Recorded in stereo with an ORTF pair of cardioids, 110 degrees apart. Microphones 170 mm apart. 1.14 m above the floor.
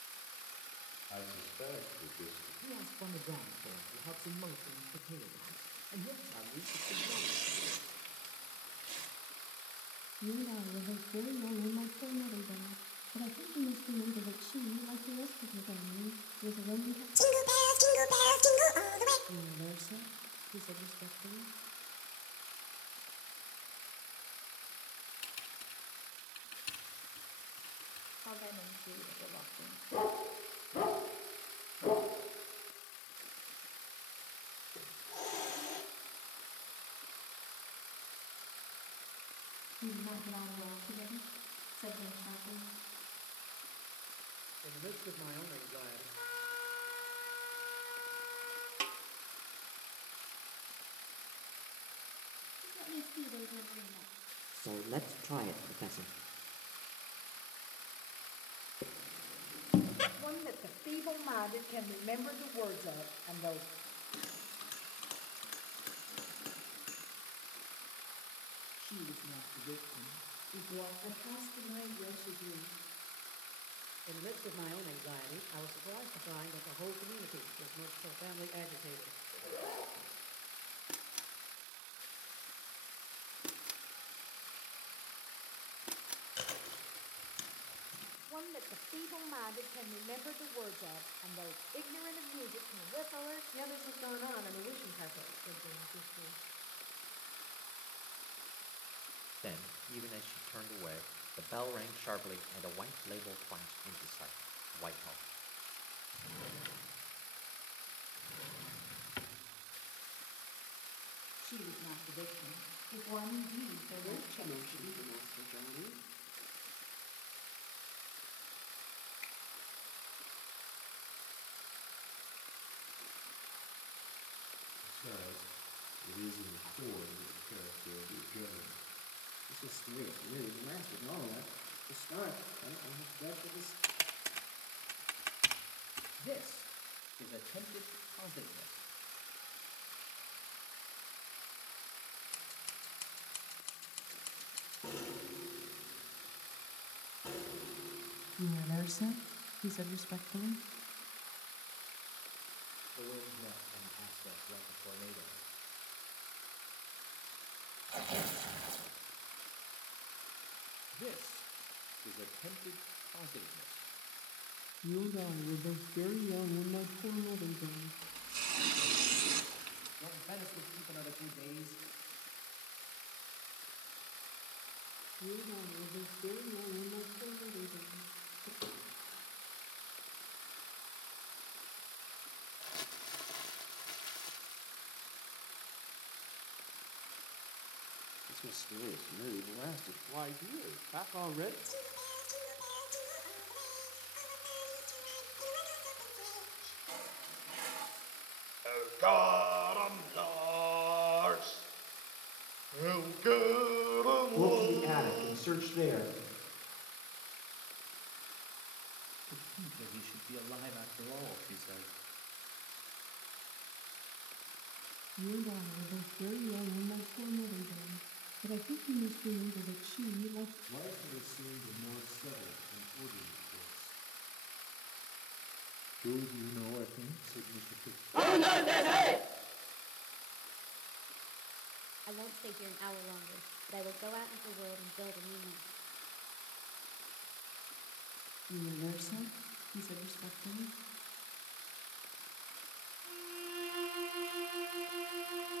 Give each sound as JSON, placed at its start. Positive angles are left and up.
{"t": 1.1, "sound": "a man speaking", "azimuth_deg": 65, "distance_m": 1.8}
{"t": 2.6, "sound": "a man speaking", "azimuth_deg": -50, "distance_m": 0.9}
{"t": 6.3, "sound": "tearing paper", "azimuth_deg": -55, "distance_m": 1.0}
{"t": 10.2, "sound": "a woman speaking", "azimuth_deg": 35, "distance_m": 1.1}
{"t": 17.1, "sound": "singing", "azimuth_deg": 55, "distance_m": 0.7}
{"t": 19.3, "sound": "a woman speaking", "azimuth_deg": -55, "distance_m": 1.0}
{"t": 25.2, "sound": "typing on a keyboard", "azimuth_deg": 65, "distance_m": 2.5}
{"t": 28.2, "sound": "a woman speaking", "azimuth_deg": 65, "distance_m": 0.8}
{"t": 29.9, "sound": "a dog barking", "azimuth_deg": 70, "distance_m": 3.0}
{"t": 34.8, "sound": "a hiss", "azimuth_deg": 55, "distance_m": 1.0}
{"t": 39.8, "sound": "a woman speaking", "azimuth_deg": 65, "distance_m": 2.0}
{"t": 44.6, "sound": "a man speaking", "azimuth_deg": -65, "distance_m": 1.2}
{"t": 46.1, "sound": "a flute", "azimuth_deg": 70, "distance_m": 0.9}
{"t": 48.8, "sound": "a snare drum", "azimuth_deg": -60, "distance_m": 0.9}
{"t": 52.6, "sound": "a woman speaking", "azimuth_deg": 60, "distance_m": 1.9}
{"t": 54.5, "sound": "a man speaking", "azimuth_deg": -35, "distance_m": 0.7}
{"t": 58.8, "sound": "a squeak", "azimuth_deg": 45, "distance_m": 0.6}
{"t": 60.2, "sound": "a woman speaking", "azimuth_deg": 70, "distance_m": 1.2}
{"t": 63.8, "sound": "a bell", "azimuth_deg": 70, "distance_m": 2.5}
{"t": 68.8, "sound": "a woman speaking", "azimuth_deg": 60, "distance_m": 2.0}
{"t": 71.0, "sound": "a woman speaking", "azimuth_deg": 70, "distance_m": 3.0}
{"t": 74.1, "sound": "a man speaking", "azimuth_deg": -55, "distance_m": 1.0}
{"t": 79.3, "sound": "a zipper", "azimuth_deg": 60, "distance_m": 1.9}
{"t": 80.9, "sound": "a camera shutter", "azimuth_deg": -5, "distance_m": 0.5}
{"t": 86.4, "sound": "chewing", "azimuth_deg": 65, "distance_m": 1.9}
{"t": 88.3, "sound": "a woman speaking", "azimuth_deg": -15, "distance_m": 0.7}
{"t": 93.5, "sound": "a woman speaking", "azimuth_deg": 60, "distance_m": 1.0}
{"t": 99.4, "sound": "a man speaking", "azimuth_deg": 5, "distance_m": 0.7}
{"t": 106.1, "sound": "a drawer", "azimuth_deg": 30, "distance_m": 0.8}
{"t": 111.4, "sound": "a woman speaking", "azimuth_deg": 70, "distance_m": 2.0}
{"t": 114.0, "sound": "a woman speaking", "azimuth_deg": 65, "distance_m": 0.9}
{"t": 119.2, "sound": "a finger snap", "azimuth_deg": 65, "distance_m": 2.5}
{"t": 124.8, "sound": "a man speaking", "azimuth_deg": 65, "distance_m": 2.0}
{"t": 129.5, "sound": "a man speaking", "azimuth_deg": 65, "distance_m": 2.5}
{"t": 133.8, "sound": "typing on a keyboard", "azimuth_deg": -20, "distance_m": 0.6}
{"t": 136.2, "sound": "a man speaking", "azimuth_deg": 70, "distance_m": 0.9}
{"t": 142.3, "sound": "scissors", "azimuth_deg": 35, "distance_m": 1.2}
{"t": 144.8, "sound": "a rattle", "azimuth_deg": 15, "distance_m": 0.7}
{"t": 148.4, "sound": "a woman speaking", "azimuth_deg": 25, "distance_m": 1.0}
{"t": 152.9, "sound": "a man speaking", "azimuth_deg": 55, "distance_m": 1.1}
{"t": 157.9, "sound": "tearing paper", "azimuth_deg": -35, "distance_m": 0.9}
{"t": 160.9, "sound": "a man speaking", "azimuth_deg": 45, "distance_m": 0.6}
{"t": 164.8, "sound": "a woman speaking", "azimuth_deg": 60, "distance_m": 0.7}
{"t": 168.0, "sound": "tearing paper", "azimuth_deg": -65, "distance_m": 1.7}
{"t": 170.0, "sound": "a man speaking", "azimuth_deg": 60, "distance_m": 1.6}
{"t": 175.2, "sound": "a woman speaking", "azimuth_deg": 65, "distance_m": 1.3}
{"t": 178.6, "sound": "a thud", "azimuth_deg": 65, "distance_m": 1.5}
{"t": 182.6, "sound": "crumpling", "azimuth_deg": 25, "distance_m": 0.6}
{"t": 188.3, "sound": "a man speaking", "azimuth_deg": 25, "distance_m": 0.6}
{"t": 190.1, "sound": "a man speaking", "azimuth_deg": -30, "distance_m": 0.6}
{"t": 191.6, "sound": "singing", "azimuth_deg": 55, "distance_m": 1.6}
{"t": 196.9, "sound": "dishes clattering", "azimuth_deg": -70, "distance_m": 0.8}
{"t": 198.7, "sound": "singing", "azimuth_deg": -55, "distance_m": 1.0}
{"t": 204.3, "sound": "a man speaking", "azimuth_deg": 70, "distance_m": 1.4}
{"t": 209.3, "sound": "a man speaking", "azimuth_deg": -65, "distance_m": 1.3}
{"t": 215.2, "sound": "a woman speaking", "azimuth_deg": -55, "distance_m": 1.2}
{"t": 220.7, "sound": "a man speaking", "azimuth_deg": 65, "distance_m": 2.0}
{"t": 226.0, "sound": "a man speaking", "azimuth_deg": 40, "distance_m": 0.6}
{"t": 228.1, "sound": "a shout", "azimuth_deg": -5, "distance_m": 0.7}
{"t": 232.1, "sound": "a woman speaking", "azimuth_deg": -35, "distance_m": 0.8}
{"t": 238.5, "sound": "a woman speaking", "azimuth_deg": 65, "distance_m": 1.9}
{"t": 243.0, "sound": "a violin", "azimuth_deg": -55, "distance_m": 1.1}